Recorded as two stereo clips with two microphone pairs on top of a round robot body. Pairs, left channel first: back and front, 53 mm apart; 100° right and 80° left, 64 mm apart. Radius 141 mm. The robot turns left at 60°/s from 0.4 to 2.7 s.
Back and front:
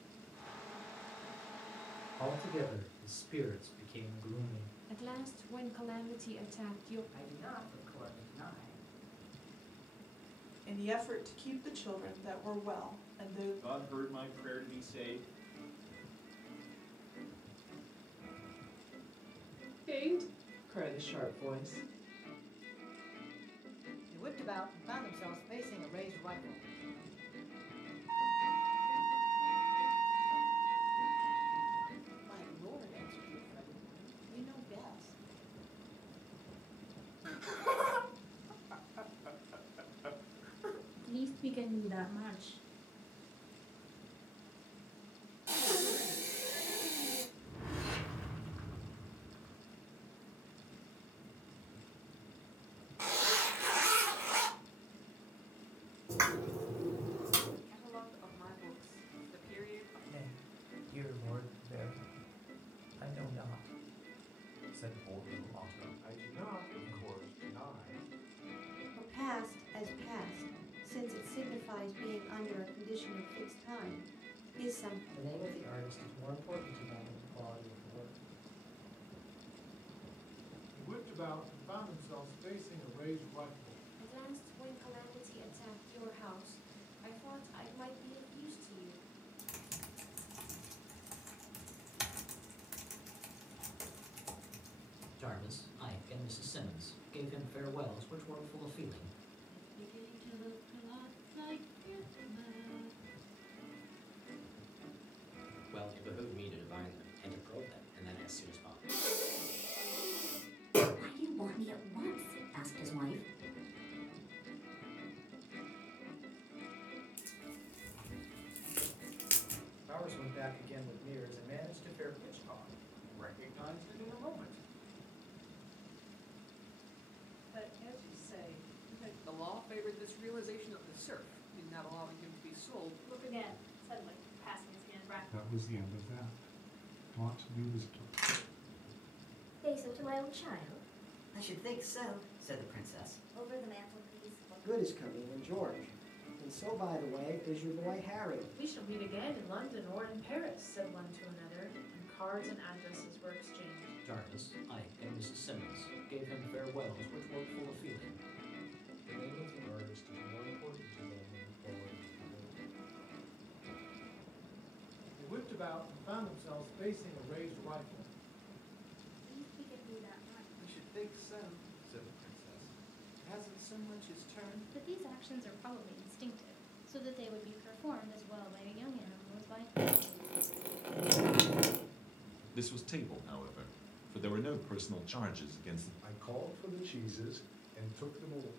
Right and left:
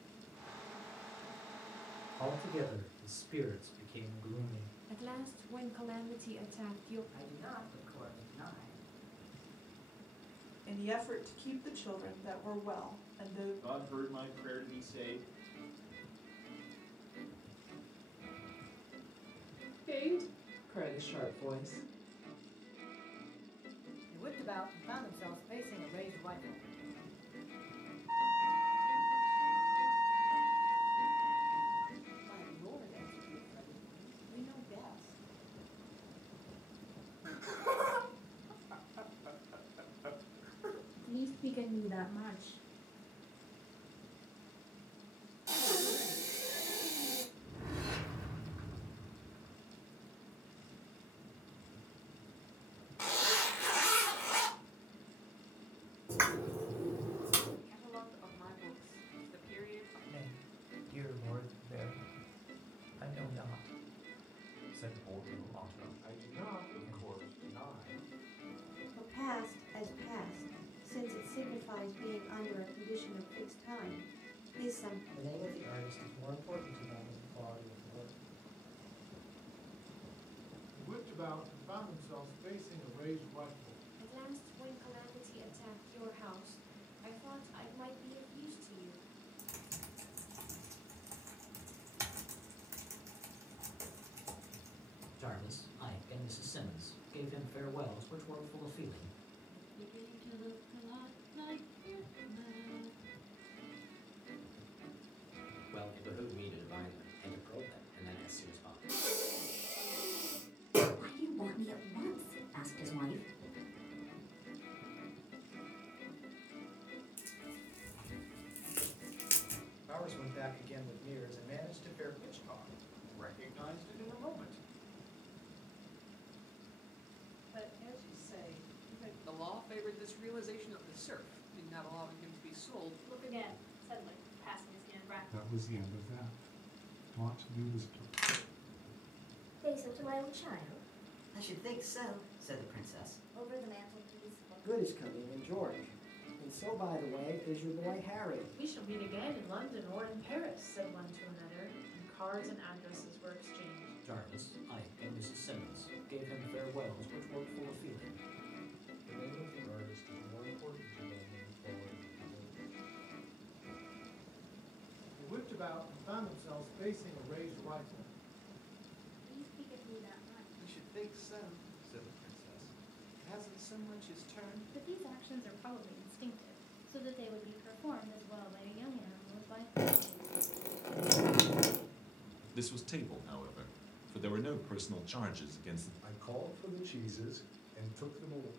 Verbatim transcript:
Altogether, his spirits became gloomy. At last, when calamity attacked you, I do not, of course, deny. In the effort to keep the children that were well, and the God heard my prayer to be saved. Saved? Cried a sharp voice. They whipped about and found themselves facing a raised rifle. My Lord, answered the brother, we know best. At least we can do that much. Catalogue of my books, the period of... Nay, dear Lord, there, I know not, said poor little Otto. I do not, of course, deny. For past as past, since it signifies being under a condition of fixed time, is something. The name of the artist is more important to them than the quality of the work. They whipped about and found themselves facing a raised rifle. At last, when calamity attacked your house, I thought I might be of use to you. Jarvis, Ike, and Missus Simmons gave him farewells which were full of feeling. It's beginning to look a lot like Christmas. Well, it behooved me to divine them and to probe them, and then as soon as possible. Why do you want me at once? Asked his wife. Bowers went back again with Mears and managed to fare Hitchcock. Recognized it in a moment. But as you say, the law favored this realization of the serf, in not allowing him to be sold. Look again, suddenly passing his hand back. That was the end of that. What to do was to... Say so to my own child. I should think so, said the princess. Over the mantelpiece. Good is coming in George. And so, by the way, is your boy Harry. We shall meet again in London or in Paris, said one to another, and cards and addresses were exchanged. Jarvis, Ike, and Missus Simmons gave him farewells which were full of feeling. The name of the artist is more important to them than the quality of the work. They whipped about and found themselves facing a raised rifle. Please we can do that much. I should think so, said the princess. It hasn't so much as turned. But these actions are probably instinctive, so that they would be performed as well by a young animal as by a This was tabled, however, for there were no personal charges against them. I called for the cheeses and took them away.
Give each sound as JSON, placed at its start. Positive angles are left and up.
{"t": 2.2, "sound": "a man speaking", "azimuth_deg": 150, "distance_m": 1.6}
{"t": 4.9, "sound": "a woman speaking", "azimuth_deg": 130, "distance_m": 0.9}
{"t": 7.1, "sound": "a man speaking", "azimuth_deg": 140, "distance_m": 2.0}
{"t": 10.7, "sound": "a woman speaking", "azimuth_deg": -110, "distance_m": 1.5}
{"t": 13.6, "sound": "a man speaking", "azimuth_deg": 75, "distance_m": 1.4}
{"t": 19.9, "sound": "a woman speaking", "azimuth_deg": -75, "distance_m": 1.1}
{"t": 24.1, "sound": "a man speaking", "azimuth_deg": -135, "distance_m": 0.9}
{"t": 28.1, "sound": "a trumpet", "azimuth_deg": 35, "distance_m": 0.7}
{"t": 32.2, "sound": "a woman speaking", "azimuth_deg": -115, "distance_m": 1.0}
{"t": 37.2, "sound": "laughter", "azimuth_deg": 85, "distance_m": 1.0}
{"t": 41.0, "sound": "a woman speaking", "azimuth_deg": -90, "distance_m": 1.0}
{"t": 45.5, "sound": "breathing", "azimuth_deg": 45, "distance_m": 0.8}
{"t": 47.4, "sound": "a whoosh", "azimuth_deg": 100, "distance_m": 1.6}
{"t": 53.0, "sound": "a zipper", "azimuth_deg": -45, "distance_m": 1.1}
{"t": 56.1, "sound": "a pop", "azimuth_deg": 30, "distance_m": 0.5}
{"t": 57.7, "sound": "a woman speaking", "azimuth_deg": -145, "distance_m": 1.0}
{"t": 60.1, "sound": "a man speaking", "azimuth_deg": 20, "distance_m": 1.0}
{"t": 66.0, "sound": "a man speaking", "azimuth_deg": -130, "distance_m": 1.4}
{"t": 69.0, "sound": "a woman speaking", "azimuth_deg": -95, "distance_m": 1.1}
{"t": 75.2, "sound": "a man speaking", "azimuth_deg": 135, "distance_m": 2.0}
{"t": 80.7, "sound": "a man speaking", "azimuth_deg": 135, "distance_m": 2.0}
{"t": 84.0, "sound": "a woman speaking", "azimuth_deg": 135, "distance_m": 1.8}
{"t": 89.4, "sound": "typing on a keyboard", "azimuth_deg": 90, "distance_m": 1.0}
{"t": 95.2, "sound": "a man speaking", "azimuth_deg": -110, "distance_m": 1.6}
{"t": 99.5, "sound": "singing", "azimuth_deg": 100, "distance_m": 1.6}
{"t": 105.7, "sound": "a man speaking", "azimuth_deg": -120, "distance_m": 1.2}
{"t": 108.9, "sound": "breathing", "azimuth_deg": 135, "distance_m": 1.3}
{"t": 111.0, "sound": "a woman speaking", "azimuth_deg": -105, "distance_m": 1.9}
{"t": 117.2, "sound": "tearing paper", "azimuth_deg": -140, "distance_m": 0.9}
{"t": 119.9, "sound": "a man speaking", "azimuth_deg": -30, "distance_m": 1.2}
{"t": 122.2, "sound": "a man speaking", "azimuth_deg": -25, "distance_m": 1.6}
{"t": 127.5, "sound": "a woman speaking", "azimuth_deg": 130, "distance_m": 2.0}
{"t": 129.3, "sound": "a man speaking", "azimuth_deg": -165, "distance_m": 0.9}
{"t": 133.1, "sound": "a woman speaking", "azimuth_deg": 140, "distance_m": 2.0}
{"t": 135.3, "sound": "a man speaking", "azimuth_deg": 125, "distance_m": 1.8}
{"t": 138.1, "sound": "a crack", "azimuth_deg": -15, "distance_m": 0.9}
{"t": 139.6, "sound": "a woman speaking", "azimuth_deg": 105, "distance_m": 1.8}
{"t": 141.3, "sound": "a man speaking", "azimuth_deg": 140, "distance_m": 2.0}
{"t": 143.3, "sound": "a woman speaking", "azimuth_deg": 90, "distance_m": 1.4}
{"t": 144.7, "sound": "a man speaking", "azimuth_deg": -80, "distance_m": 1.0}
{"t": 148.6, "sound": "a woman speaking", "azimuth_deg": 140, "distance_m": 2.0}
{"t": 154.1, "sound": "a man speaking", "azimuth_deg": 125, "distance_m": 1.1}
{"t": 159.1, "sound": "a man speaking", "azimuth_deg": -100, "distance_m": 1.5}
{"t": 165.2, "sound": "a man speaking", "azimuth_deg": 125, "distance_m": 1.9}
{"t": 169.1, "sound": "a woman speaking", "azimuth_deg": 150, "distance_m": 1.3}
{"t": 170.6, "sound": "a man speaking", "azimuth_deg": -165, "distance_m": 0.9}
{"t": 174.7, "sound": "a woman speaking", "azimuth_deg": -115, "distance_m": 0.8}
{"t": 179.8, "sound": "dripping", "azimuth_deg": -60, "distance_m": 0.5}
{"t": 182.5, "sound": "a man speaking", "azimuth_deg": 175, "distance_m": 0.8}
{"t": 186.0, "sound": "a man speaking", "azimuth_deg": 65, "distance_m": 1.1}